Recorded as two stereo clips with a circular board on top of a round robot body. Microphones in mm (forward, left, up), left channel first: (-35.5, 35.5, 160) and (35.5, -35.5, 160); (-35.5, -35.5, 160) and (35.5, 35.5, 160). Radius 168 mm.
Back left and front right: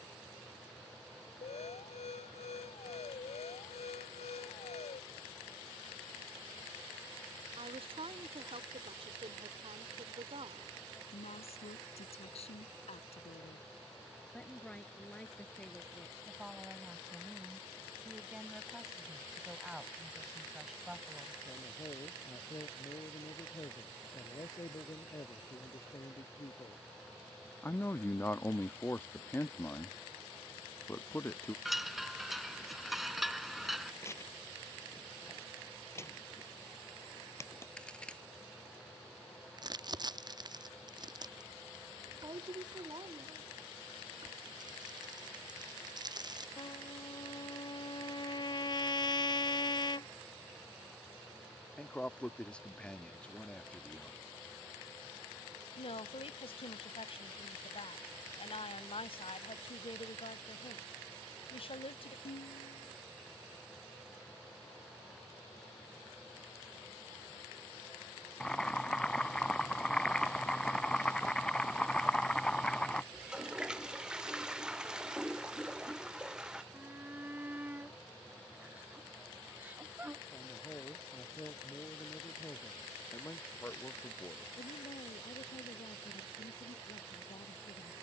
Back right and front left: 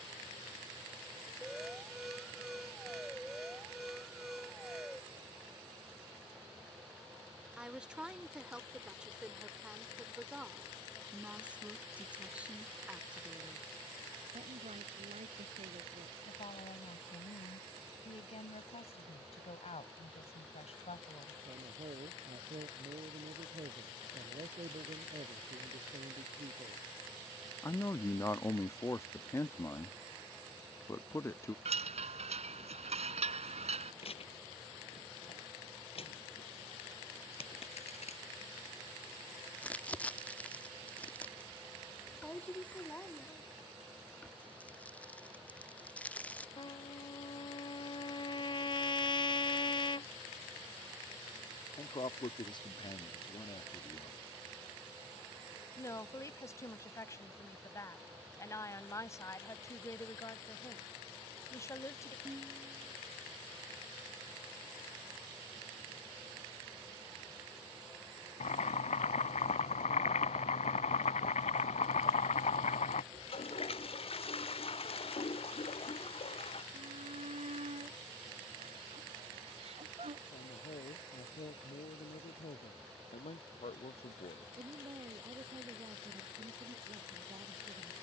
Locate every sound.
1.4 s an alarm: 130° left
7.6 s a woman speaking: 35° right
11.1 s a woman speaking: 120° left
14.3 s a woman speaking: 55° left
16.2 s a woman speaking: 130° right
21.4 s a man speaking: 75° left
27.6 s a man speaking: 175° right
31.6 s a chime: 45° left
34.0 s tearing paper: 160° right
37.8 s a crack: 145° right
39.6 s crumpling: 65° right
46.6 s a trumpet: straight behind
51.8 s a man speaking: 150° right
55.8 s a woman speaking: 160° left
62.2 s dishes clattering: 115° left
68.4 s boiling: 140° right
73.1 s a toilet flushing: 125° right
76.7 s a shout: 30° left
80.3 s a man speaking: 150° right
83.1 s a man speaking: 155° right
84.6 s a woman speaking: 95° left